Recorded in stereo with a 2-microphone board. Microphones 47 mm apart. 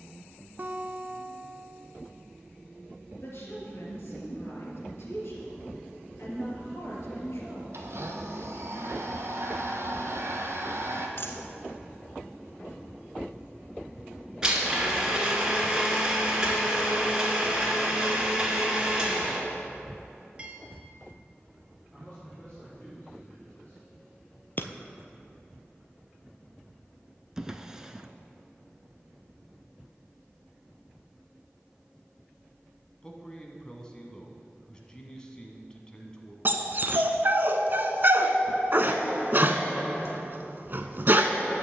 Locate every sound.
0.6 s a guitar: 40° right (ahead or behind), 0.5 m
3.2 s a woman speaking: 65° left (ahead or behind), 3 m
7.7 s a blender: 65° right (ahead or behind), 1.2 m
11.2 s a dropped coin: 55° left (ahead or behind), 0.8 m
14.4 s a blender: 15° right (ahead or behind), 2.5 m
20.4 s a bell: 25° right (ahead or behind), 1.0 m
21.9 s a man speaking: 20° left (ahead or behind), 3.5 m
24.6 s breaking glass: 50° left (ahead or behind), 0.6 m
27.4 s a drawer: 15° right (ahead or behind), 0.5 m
33.0 s a man speaking: 20° left (ahead or behind), 1.1 m
36.5 s a dog barking: 50° right (ahead or behind), 0.7 m